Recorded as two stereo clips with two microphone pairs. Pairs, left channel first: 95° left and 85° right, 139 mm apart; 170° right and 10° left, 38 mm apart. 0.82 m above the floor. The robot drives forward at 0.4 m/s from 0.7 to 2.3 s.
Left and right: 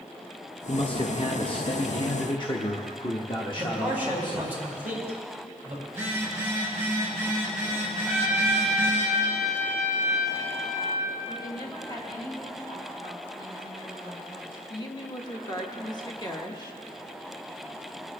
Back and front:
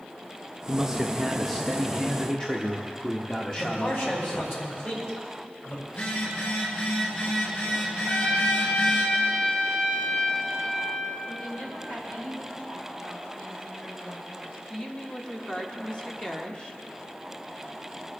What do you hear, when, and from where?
0.7 s a man speaking: 85° left, 0.8 m; by 4.6 s 140° left, 1.0 m
3.6 s a man speaking: 160° right, 4 m
5.9 s a phone buzzing: 155° right, 4.5 m
8.1 s a trumpet: 170° right, 6 m
11.3 s a woman speaking: 155° left, 4.5 m
14.7 s a woman speaking: 140° left, 1.2 m